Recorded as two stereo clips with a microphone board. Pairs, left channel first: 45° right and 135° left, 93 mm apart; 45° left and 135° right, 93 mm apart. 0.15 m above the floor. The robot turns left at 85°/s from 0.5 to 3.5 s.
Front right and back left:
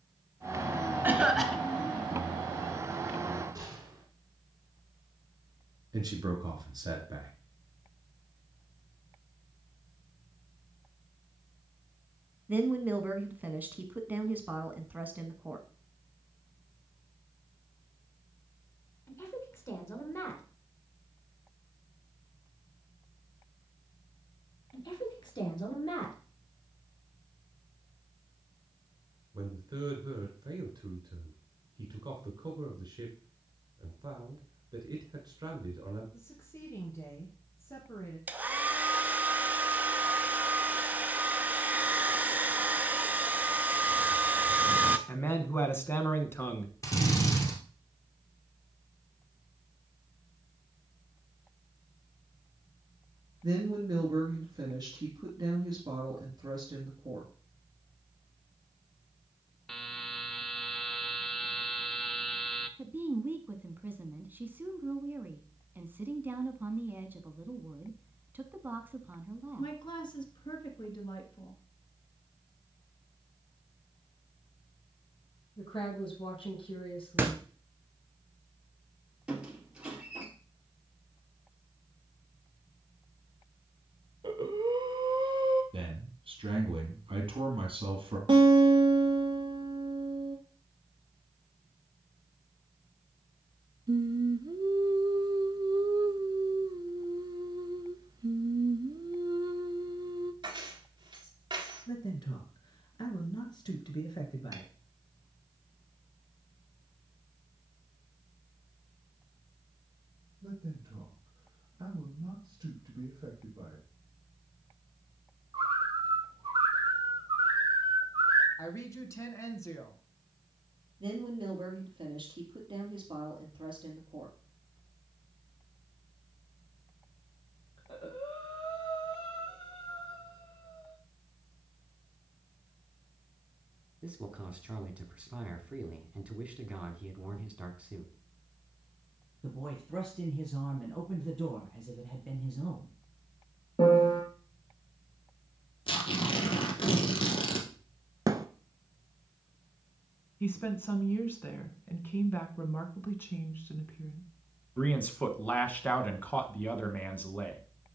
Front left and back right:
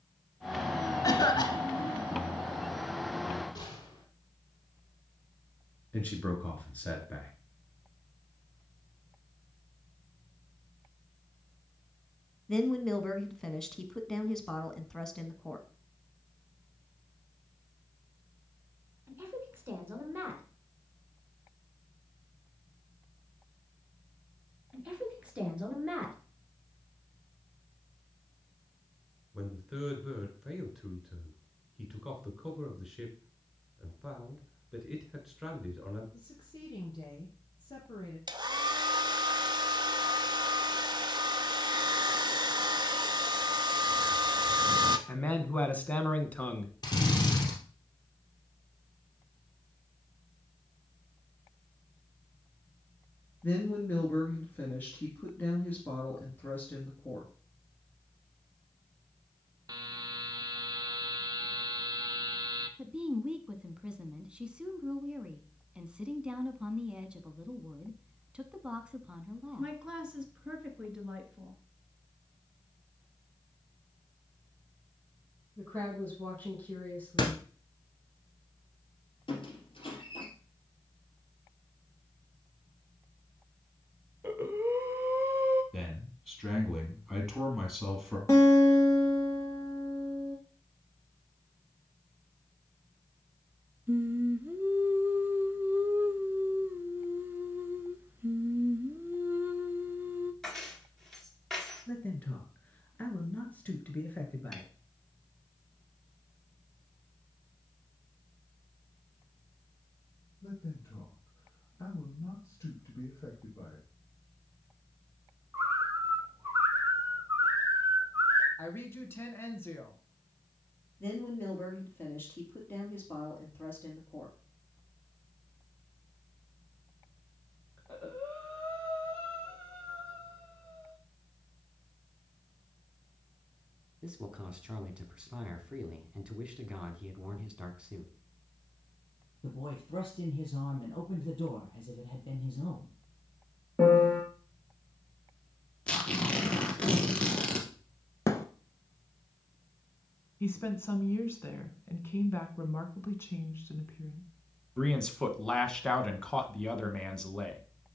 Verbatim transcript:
And she broke off and sat back. Then when Milburgh had finished, he put down his bottle and thrust in the cork. And everything stands on a map. And everything stands on a map. When the third word failed to return, he took off the cover of the ship and found that it had stranded on a... The succeeding day, separated... A man who had a stammering tongue. Then when Milburgh had finished, he put down his bottle and thrust in the cork. But being weak with imprisonment, she soon grew weary, and sitting down upon the edge of a little wood, took the box upon her lap. My glass is perfectly delightful. The crab was watching curiously. Then, strangling, I tore myself from... Let them talk. I will not stoop to be affected by it. Let them talk. I will not stoop to be affected by it. I read you ten and zero. Then when Milburgh had finished, he put down his bottle and thrust in the cork. This will cause Charlie to perspire freely and to wish to God he had worn his dark suit. The boy thrust in his arm and opened the door as if it had been his own. He spent some years there and came back remarkably changed in appearance. Brian's foot lashed out and caught the other man's leg.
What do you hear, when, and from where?
1.0 s a cough: 80° left, 1.4 m; by 2.0 s 10° right, 1.4 m
3.5 s a gunshot: 80° left, 4.5 m
5.9 s a man speaking: 110° left, 2.5 m
12.5 s a woman speaking: 120° left, 1.2 m
19.1 s a woman speaking: 85° right, 1.9 m
24.7 s a woman speaking: 60° right, 2.5 m
29.3 s a man speaking: 140° left, 2.0 m
36.1 s a woman speaking: 5° left, 2 m
38.3 s a hair dryer: 155° right, 0.6 m
45.1 s a man speaking: 15° right, 1.2 m
46.8 s a drill: 5° left, 2.5 m
53.4 s a woman speaking: 110° left, 2 m
59.7 s a buzzer: 130° right, 0.7 m
62.8 s a woman speaking: 165° left, 1.1 m
69.6 s a woman speaking: 55° right, 1.7 m
75.6 s a woman speaking: 30° right, 4.5 m
77.2 s a door slam: 70° left, 1.5 m
79.3 s a squeak: 60° left, 2.5 m
84.2 s breathing: 160° left, 1.2 m
85.7 s a man speaking: 130° left, 3.5 m
88.3 s a guitar: 105° left, 3 m
93.9 s singing: 160° left, 0.6 m
100.4 s keys jangling: 130° left, 1.8 m
101.9 s a man speaking: 25° right, 2.5 m
104.5 s a snare drum: 130° left, 1.6 m
110.4 s a man speaking: 95° left, 3 m
115.5 s a bird: 160° left, 1.4 m
118.6 s a woman speaking: 5° right, 1.5 m
121.0 s a woman speaking: 110° left, 3.5 m
127.8 s breathing: 30° right, 3 m
134.0 s a man speaking: 175° left, 1.6 m
139.4 s a man speaking: 45° left, 2.0 m
143.8 s a piano: 30° right, 2 m
145.9 s tearing paper: 35° right, 1.4 m
148.3 s a thud: 95° left, 0.6 m
150.4 s a woman speaking: 5° left, 1.3 m
154.8 s a man speaking: 25° right, 1.1 m